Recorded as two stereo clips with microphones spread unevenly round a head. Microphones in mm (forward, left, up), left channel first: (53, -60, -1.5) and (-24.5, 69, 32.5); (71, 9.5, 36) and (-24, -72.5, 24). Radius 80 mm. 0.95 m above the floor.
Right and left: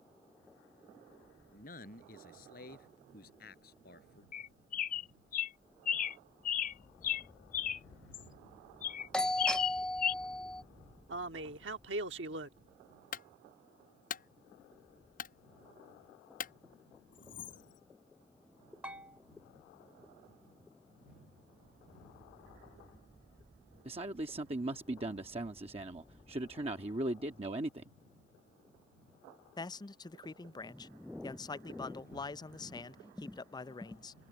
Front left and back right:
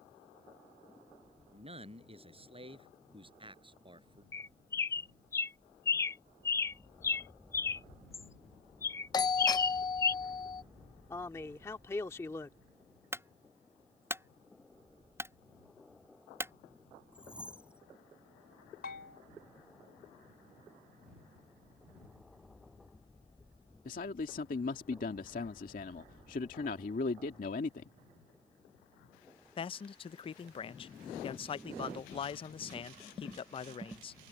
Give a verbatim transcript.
None is a slave whose acts are free. Ah me, how pale she looked. Decidedly something must be done to silence this animal, should it turn out he really did know anything. Fastened to the creeping branch, the unsightly bundle lies on the sand, heaped up by the rains.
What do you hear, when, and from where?
1.5 s a man speaking: 100° right; by 4.2 s 85° right
4.3 s a bird: 30° right
9.1 s a doorbell: straight ahead
11.1 s a man speaking: 115° left
13.1 s a clunk: 70° right
17.1 s a whoosh: 55° right
18.8 s a bell: 45° left
23.9 s a man speaking: 65° left
29.6 s a man speaking: 5° right